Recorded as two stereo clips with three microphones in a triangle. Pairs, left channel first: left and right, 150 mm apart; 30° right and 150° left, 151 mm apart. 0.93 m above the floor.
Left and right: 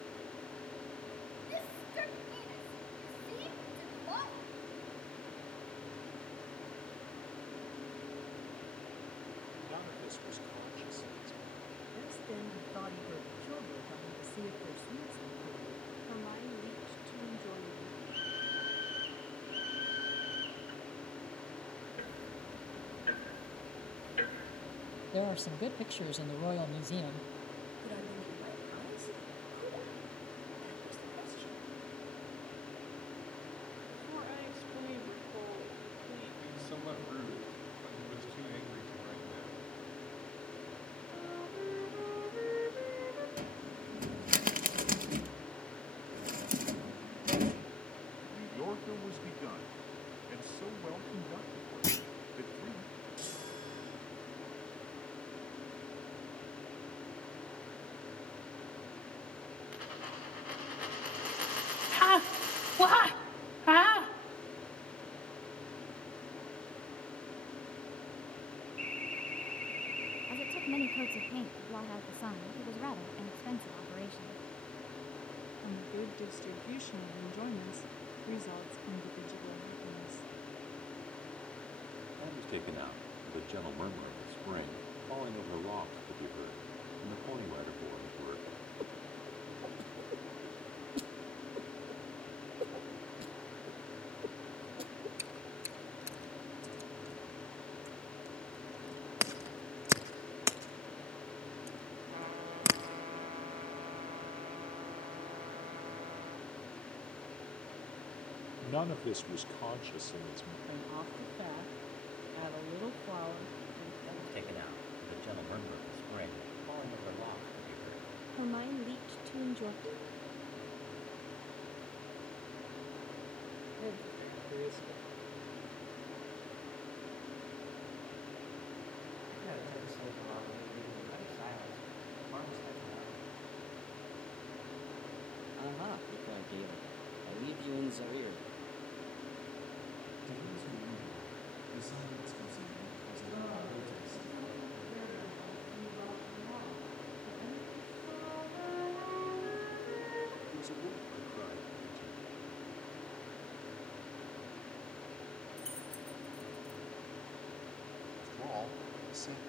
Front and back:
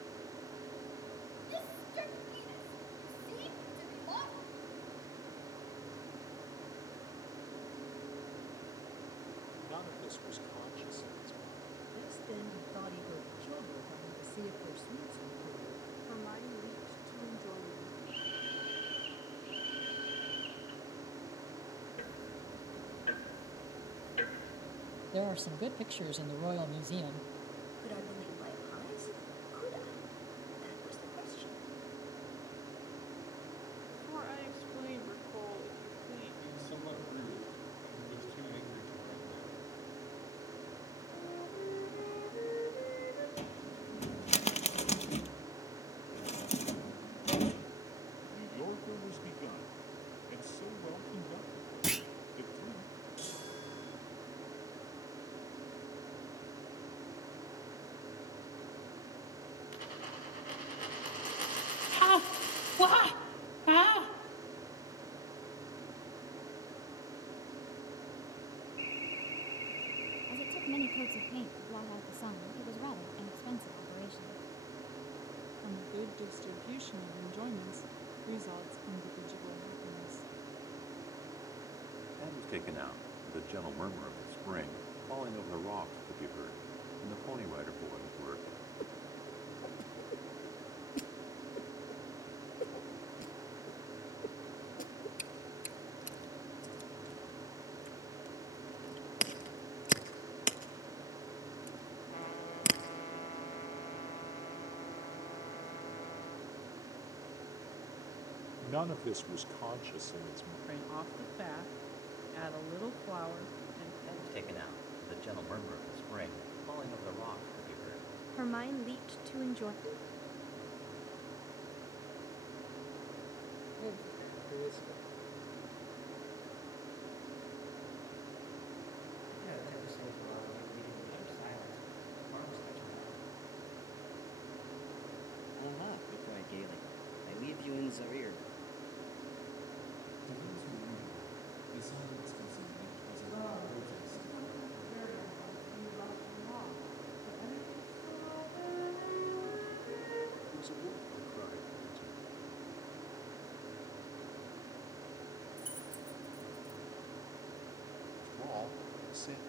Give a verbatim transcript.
Mister Penis, you seem to be low. Copernicus was conscious of his mind. Just then he thought he heard children coming to see if their sweets were cool. Hermione reached to enjoy it. There are some good pictures in the Royal Museum. Could I believe my eyes? Could I? That was the question. Before I explain the whole complete. Being somewhat rude, but he was too angry to write back. New Yorker was begun, and so well conducted that three. Why? Huh? As it took many coats of paint to blot out the sun, it was rather an expensive operation. From a good distribution of enjoyments results individual happiness. That was taken out, the gentle murmur of the spring falling over rocks could be heard, and the Pony Rider boys were None of this was conscious in its mind. Ran off the fat, add a little flour, and that was taken out. The gentle murmur of the spring falling over the rocks could be heard. Hermione leaped to enjoy it. Uh-huh, replied Galen. I leave you in Zaire. Small, sick.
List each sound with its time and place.
1.5 s a shout: 25° left, 2.5 m; by 4.3 s 15° right, 4 m
9.6 s a man speaking: 85° right, 2 m
11.9 s a woman speaking: 165° right, 1.4 m
16.1 s a woman speaking: 35° left, 1.5 m
18.1 s a scream: 20° right, 5.5 m
22.0 s ticking: 70° right, 3.5 m
25.1 s a man speaking: 120° left, 0.9 m
27.8 s a woman speaking: 115° right, 4.5 m
33.9 s a woman speaking: 130° right, 2.5 m
36.4 s a man speaking: 5° left, 5.5 m
41.1 s a flute: 10° right, 2 m
43.4 s a cupboard door: 70° right, 0.9 m
48.2 s a man speaking: 10° right, 1.3 m
51.8 s a clunk: 65° left, 0.6 m
53.2 s a chime: 70° right, 9.5 m
59.7 s a dropped coin: 10° right, 10 m
61.9 s a scream: 10° left, 1.8 m
68.8 s an alarm: 90° right, 1.6 m
70.3 s a woman speaking: 10° left, 0.7 m
75.6 s a woman speaking: 110° left, 0.5 m
82.2 s a man speaking: 135° right, 1.4 m
88.5 s a whoosh: 40° right, 1.0 m
95.2 s chewing: 20° right, 1.1 m
102.1 s a trumpet: 60° right, 1.2 m
108.6 s a man speaking: 100° left, 0.6 m
110.7 s a woman speaking: 130° right, 1.1 m
114.0 s a man speaking: 115° right, 4 m
118.4 s a woman speaking: 115° right, 0.5 m
119.8 s a cowbell: 100° right, 2 m
123.8 s a man speaking: 85° right, 4 m
129.3 s a man speaking: 20° right, 7.5 m
135.6 s a man speaking: 40° right, 0.7 m
140.3 s a man speaking: 70° right, 6 m
143.3 s a woman speaking: 95° right, 7 m
148.1 s a flute: 10° right, 4.5 m
150.5 s a man speaking: 25° left, 2.5 m
155.6 s keys jangling: 50° right, 3.5 m
158.2 s a man speaking: 155° right, 2.0 m